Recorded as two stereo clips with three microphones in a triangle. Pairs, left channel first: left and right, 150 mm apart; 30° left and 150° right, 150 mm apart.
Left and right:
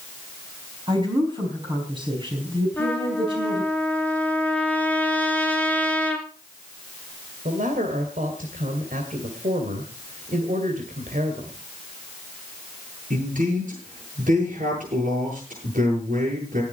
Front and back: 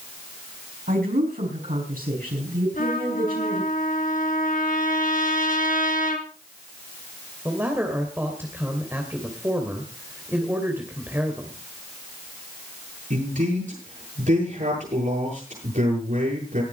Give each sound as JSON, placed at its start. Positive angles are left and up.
{"t": 0.9, "sound": "a woman speaking", "azimuth_deg": -145, "distance_m": 4.5}
{"t": 2.8, "sound": "a trumpet", "azimuth_deg": 10, "distance_m": 2.5}
{"t": 7.5, "sound": "a man speaking", "azimuth_deg": -75, "distance_m": 2.5}
{"t": 13.1, "sound": "a man speaking", "azimuth_deg": -120, "distance_m": 10.0}